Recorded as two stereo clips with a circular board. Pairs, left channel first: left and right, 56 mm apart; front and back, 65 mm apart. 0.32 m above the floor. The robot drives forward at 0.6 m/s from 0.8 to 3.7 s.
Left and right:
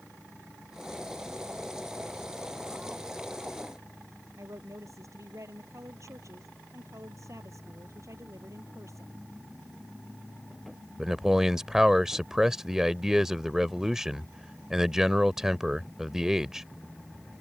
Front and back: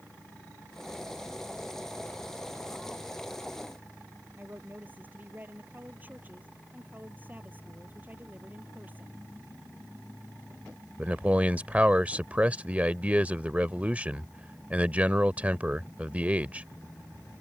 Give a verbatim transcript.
I wrote notices to be read in the colored churches and colored Sabbath schools, which I delivered in person. But Napoleon's power suppressed the ideas of the revolution and the general temper of the age.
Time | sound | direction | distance
4.4 | a woman speaking | 115° right | ?
11.0 | a man speaking | 160° right | ?